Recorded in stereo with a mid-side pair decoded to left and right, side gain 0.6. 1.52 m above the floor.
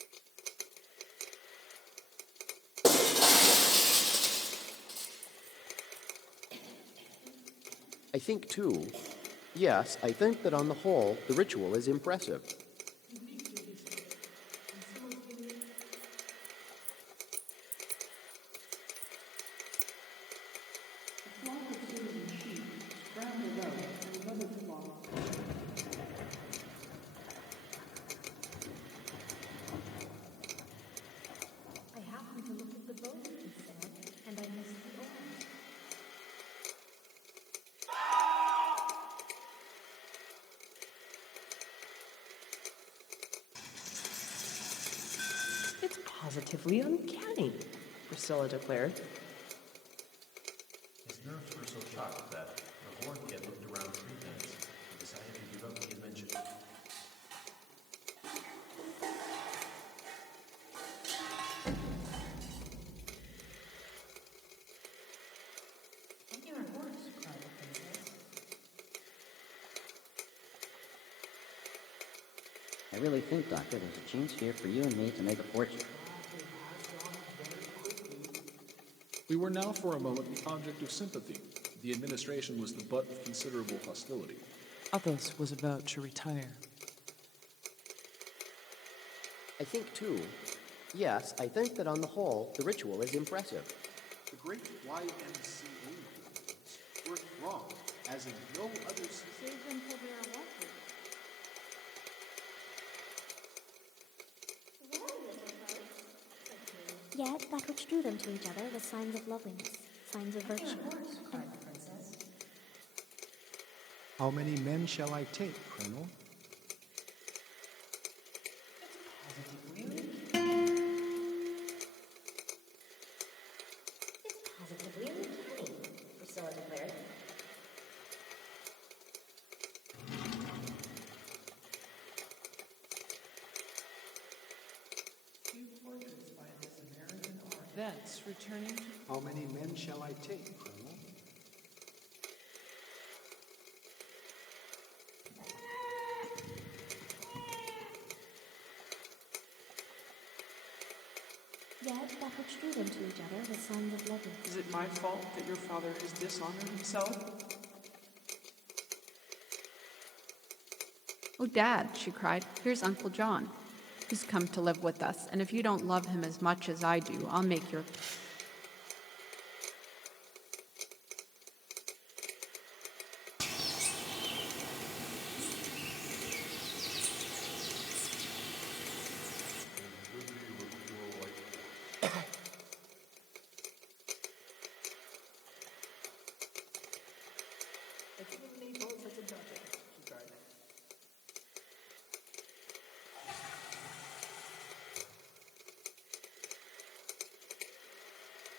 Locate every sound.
2.8 s breaking glass: 10° right, 7 m
5.0 s keys jangling: 40° right, 6 m
6.5 s a cough: 70° right, 8.5 m
8.1 s a man speaking: 40° left, 0.6 m
13.1 s a woman speaking: 15° left, 7.5 m
15.6 s keys jangling: 35° right, 1.2 m
21.2 s a woman speaking: 40° right, 4.5 m
25.1 s a crack: 50° left, 3 m
31.9 s a woman speaking: 15° left, 6 m
37.9 s a scream: 45° right, 6.5 m
43.5 s a dropped coin: 15° left, 3.5 m
45.8 s a woman speaking: 55° left, 1.5 m
51.0 s a man speaking: 5° right, 8.5 m
56.4 s dishes clattering: 60° right, 2.5 m
61.6 s an explosion: 20° right, 3 m
66.3 s a woman speaking: 30° right, 9.5 m
72.9 s a man speaking: 65° left, 0.8 m
75.9 s a man speaking: 55° right, 5.5 m
79.3 s a man speaking: 20° right, 1.8 m
84.9 s a woman speaking: 10° left, 0.7 m
89.6 s a man speaking: 40° left, 1.0 m
94.3 s a man speaking: 30° right, 3 m
99.3 s a woman speaking: 30° left, 3 m
104.8 s a woman speaking: 40° right, 5 m
107.1 s a woman speaking: 35° left, 1.0 m
110.4 s a woman speaking: 45° right, 7.5 m
114.2 s a man speaking: 55° right, 0.9 m
118.8 s a woman speaking: 5° left, 8.5 m
120.3 s a guitar: 5° left, 4 m
124.2 s a woman speaking: 10° right, 7 m
129.9 s a drawer: 60° left, 2.5 m
135.5 s a woman speaking: 35° right, 9.5 m
137.8 s a woman speaking: 25° right, 2 m
139.1 s a man speaking: 25° left, 4 m
145.2 s a cat meowing: 15° right, 4 m
151.8 s a woman speaking: 65° right, 2 m
154.5 s a woman speaking: 15° left, 4 m
161.4 s a woman speaking: 10° right, 1.0 m
167.9 s tape being pulled: 65° right, 4 m
173.4 s a bird: 15° right, 3 m
179.8 s a man speaking: 5° right, 6 m
182.0 s a cough: 65° right, 0.7 m
188.2 s a man speaking: 35° left, 4.5 m
193.1 s a toilet flushing: 55° left, 3 m